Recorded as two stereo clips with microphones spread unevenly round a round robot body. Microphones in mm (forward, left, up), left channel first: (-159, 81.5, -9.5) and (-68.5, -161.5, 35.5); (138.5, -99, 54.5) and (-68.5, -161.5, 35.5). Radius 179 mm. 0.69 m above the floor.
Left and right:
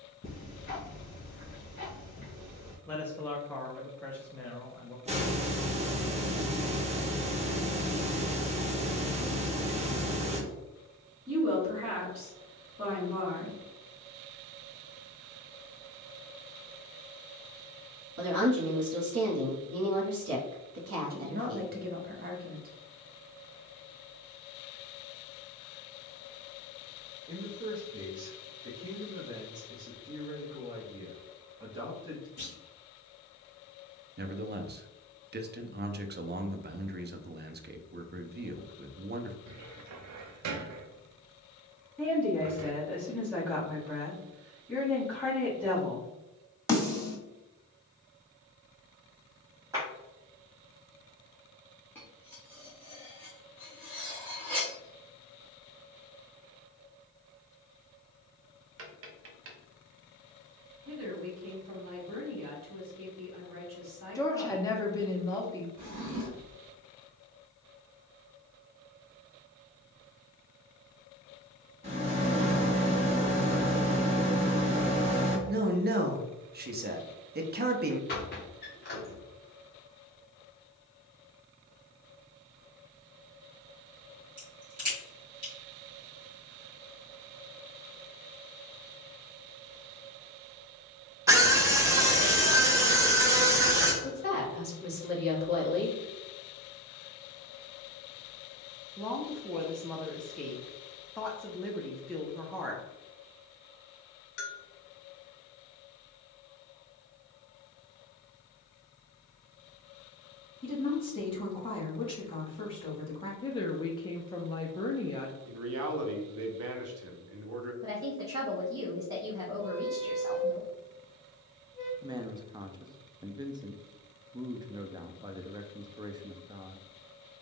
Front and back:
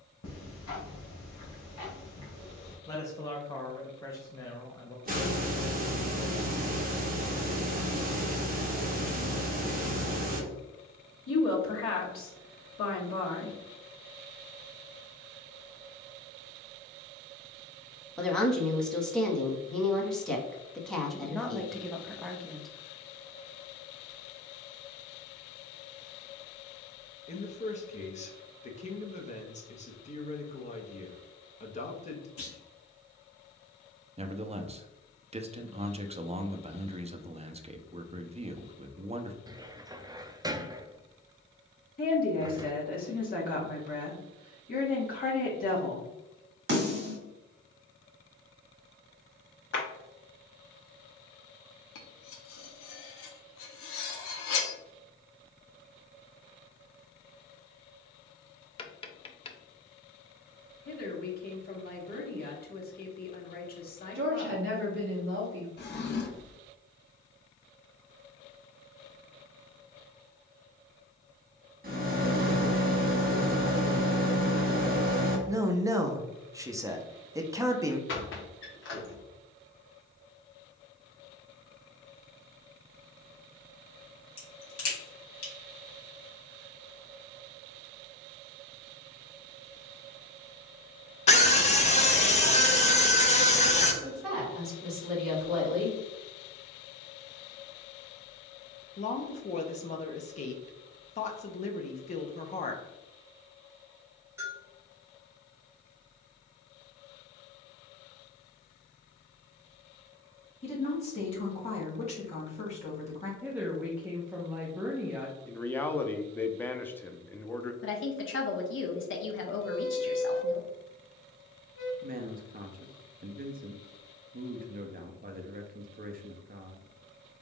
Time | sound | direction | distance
0.2 | ticking | 45° left | 1.3 m
2.9 | a man speaking | 75° left | 0.6 m
5.0 | a hiss | 135° right | 1.0 m
11.3 | a woman speaking | 15° left | 1.3 m
18.2 | a woman speaking | 75° right | 1.3 m
21.1 | a woman speaking | 80° right | 0.9 m
27.3 | a man speaking | 5° left | 0.8 m
32.4 | a clunk | 50° left | 1.8 m
34.2 | a man speaking | 120° right | 0.6 m
39.5 | a cupboard door | 90° right | 0.5 m
42.0 | a woman speaking | 40° left | 1.2 m
46.7 | a snare drum | 175° right | 1.7 m
49.7 | a clap | 15° left | 1.4 m
52.0 | cutlery clinking | 30° left | 0.7 m
58.8 | tapping | 45° right | 0.6 m
60.9 | a woman speaking | 25° right | 1.3 m
64.2 | a woman speaking | straight behind | 1.3 m
65.8 | a drawer | 25° right | 0.9 m
71.8 | a rattle | 135° right | 1.5 m
75.5 | a man speaking | 105° right | 0.7 m
78.1 | a squeak | 55° left | 0.8 m
84.4 | a crack | 35° left | 2.0 m
91.3 | a scream | 15° left | 0.6 m
94.0 | a woman speaking | 115° left | 1.3 m
99.0 | a woman speaking | 45° left | 0.5 m
104.4 | a bell | 120° left | 0.9 m
110.6 | a woman speaking | 65° left | 1.1 m
113.4 | a woman speaking | 130° left | 0.5 m
115.5 | a man speaking | 65° right | 0.7 m
117.8 | a woman speaking | 15° left | 1.0 m
119.6 | a squeak | 25° left | 0.9 m
122.0 | a man speaking | 150° right | 0.6 m